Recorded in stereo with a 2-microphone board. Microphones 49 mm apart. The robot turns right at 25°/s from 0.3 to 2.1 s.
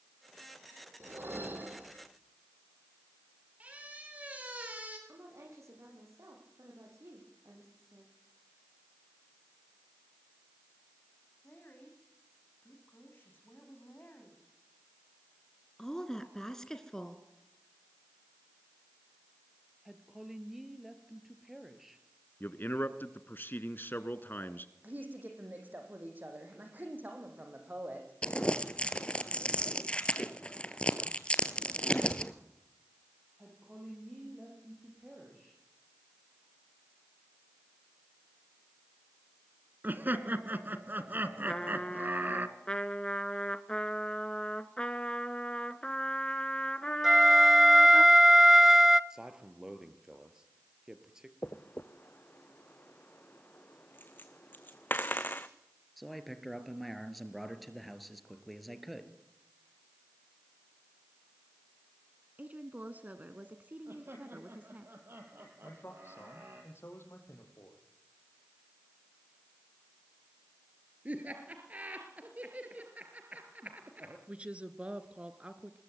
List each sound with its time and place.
1.0 s a whoosh: 50° right (ahead or behind), 3.5 m; by 2.0 s 30° right (ahead or behind), 3.5 m
3.6 s a squeak: 30° right (ahead or behind), 8 m
5.1 s a woman speaking: 80° right, 9 m
11.4 s a woman speaking: 40° left (ahead or behind), 9 m
15.8 s a woman speaking: 10° left (ahead or behind), 2.0 m
19.9 s a woman speaking: 5° right (ahead or behind), 3 m
22.4 s a man speaking: 45° left (ahead or behind), 1.7 m
24.8 s a woman speaking: 40° right (ahead or behind), 6.5 m
28.2 s crumpling: 25° left (ahead or behind), 1.4 m
33.4 s a woman speaking: 25° right (ahead or behind), 9.5 m
39.8 s laughter: 40° right (ahead or behind), 2.5 m
41.5 s a trumpet: 15° left (ahead or behind), 1.0 m
47.0 s a flute: 5° right (ahead or behind), 0.7 m
49.1 s a man speaking: 10° right (ahead or behind), 3 m
51.4 s a dropped coin: 45° left (ahead or behind), 1.5 m
56.0 s a man speaking: centre (ahead or behind), 3 m
62.4 s a woman speaking: 40° right (ahead or behind), 1.2 m
63.9 s laughter: 50° right (ahead or behind), 6 m
65.6 s a man speaking: 55° left (ahead or behind), 5.5 m
71.0 s laughter: 35° right (ahead or behind), 3 m
74.3 s a woman speaking: 30° right (ahead or behind), 1.9 m